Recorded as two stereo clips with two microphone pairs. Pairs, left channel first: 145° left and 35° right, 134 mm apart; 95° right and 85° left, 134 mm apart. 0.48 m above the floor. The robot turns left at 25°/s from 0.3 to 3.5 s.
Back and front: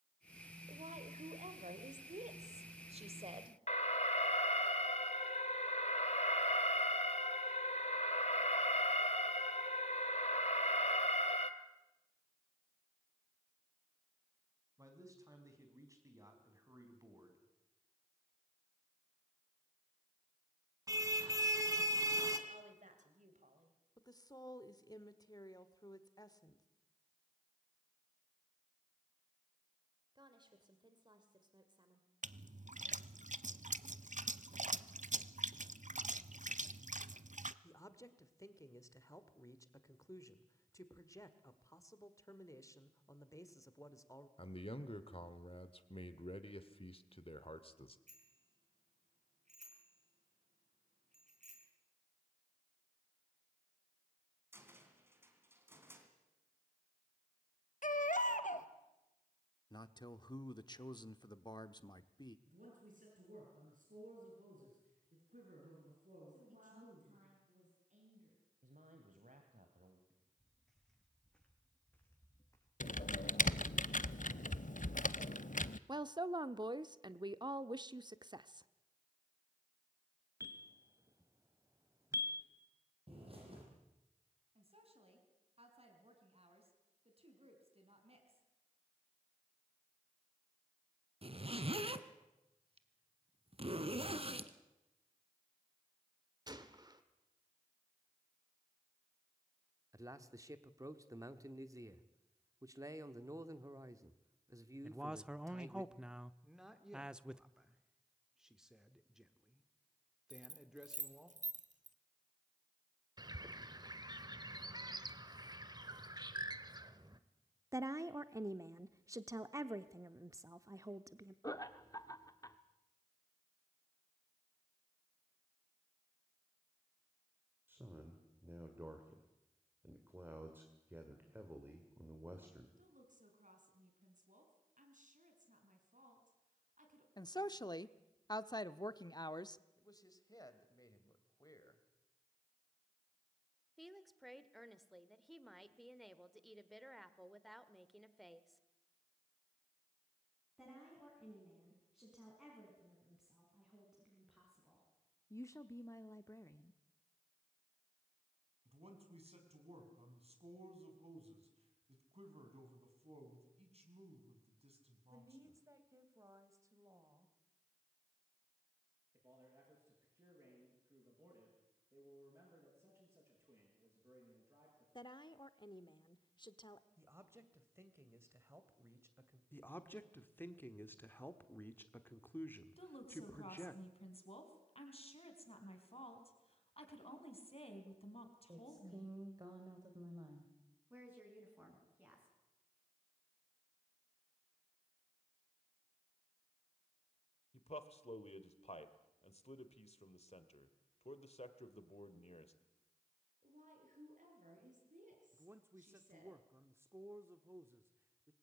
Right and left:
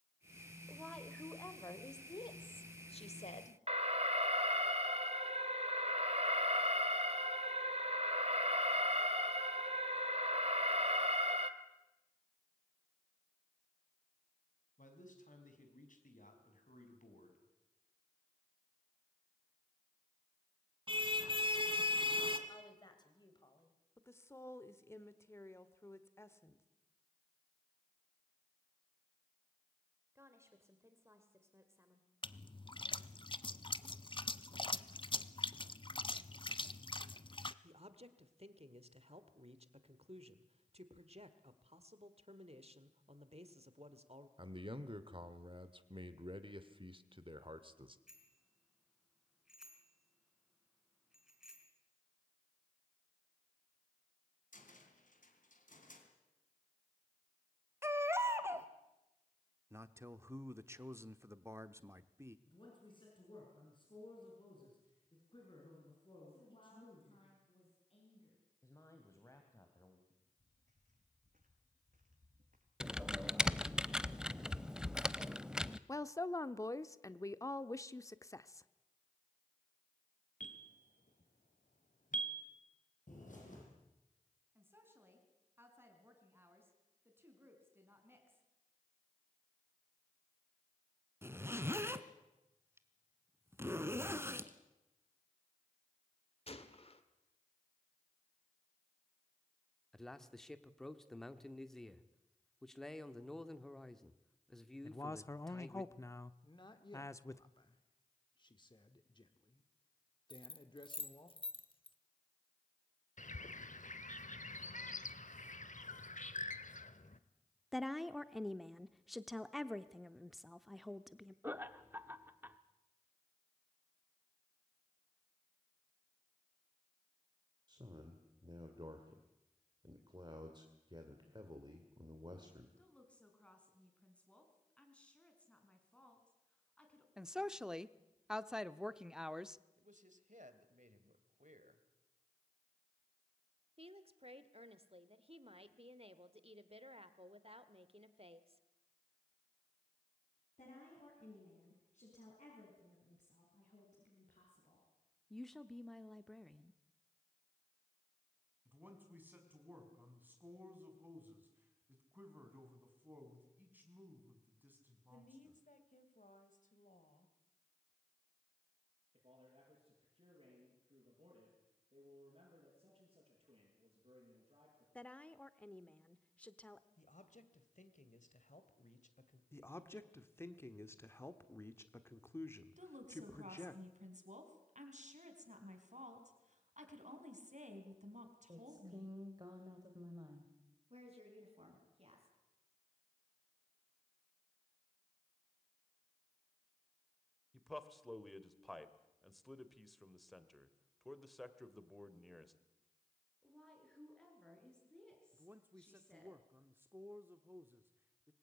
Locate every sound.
0.7 s a woman speaking: 10° right, 1.7 m; by 3.6 s 80° right, 1.7 m
3.7 s an alarm: 120° left, 1.3 m
14.8 s a man speaking: 100° right, 4 m
20.9 s a car horn: 30° left, 2 m
22.5 s a woman speaking: 45° right, 3 m
24.0 s a woman speaking: 160° right, 1.6 m
30.1 s a woman speaking: 15° left, 2 m
32.2 s a splash: 50° right, 0.7 m
37.6 s a man speaking: 90° left, 1.7 m
44.4 s a man speaking: 120° left, 1.3 m
48.1 s a bicycle bell: 5° right, 4 m
54.5 s a cupboard door: 105° right, 3 m
57.8 s a baby crying: 155° left, 1.5 m
59.7 s a man speaking: 140° left, 0.9 m
62.5 s a man speaking: 45° right, 6 m
66.3 s a woman speaking: 55° right, 5 m
68.6 s a man speaking: 30° right, 2.5 m
70.1 s footsteps: 55° left, 6 m; by 72.7 s 80° left, 4.5 m
72.8 s typing on a keyboard: 170° left, 0.6 m
75.9 s a woman speaking: 55° right, 0.8 m
80.4 s a bell: 100° right, 2 m
83.1 s a bird: 80° right, 7.5 m
84.5 s a woman speaking: 10° left, 4.5 m
91.2 s a zipper: 10° left, 1.2 m
96.5 s a gunshot: 80° right, 1.6 m
99.9 s a man speaking: 15° right, 1.1 m
104.8 s a man speaking: 110° right, 0.7 m
106.4 s a man speaking: 120° right, 1.3 m
110.3 s keys jangling: 50° right, 1.2 m
113.2 s a bird: 90° right, 1.1 m
117.7 s a woman speaking: 10° right, 0.7 m
121.4 s laughter: 135° left, 1.3 m
127.7 s a man speaking: 35° left, 2 m
132.8 s a woman speaking: 15° right, 4.5 m
137.2 s a woman speaking: 165° left, 0.7 m
139.8 s a man speaking: 90° left, 2 m
143.8 s a woman speaking: 60° left, 1.4 m
150.6 s a woman speaking: 120° right, 5.5 m
155.3 s a woman speaking: straight behind, 0.8 m
158.7 s a man speaking: 5° left, 4.5 m
165.1 s a woman speaking: 100° right, 2.5 m
169.1 s a man speaking: 35° left, 7.5 m
174.9 s a woman speaking: 175° right, 1.2 m
177.0 s a man speaking: 105° right, 2.5 m
179.5 s a man speaking: 150° right, 1.5 m
182.8 s a woman speaking: 105° left, 4 m
188.5 s a woman speaking: 25° left, 2.5 m
190.9 s a woman speaking: 45° left, 5.5 m
197.5 s a man speaking: 175° left, 1.7 m
203.4 s a woman speaking: 15° right, 6.5 m
205.3 s a man speaking: 20° left, 1.0 m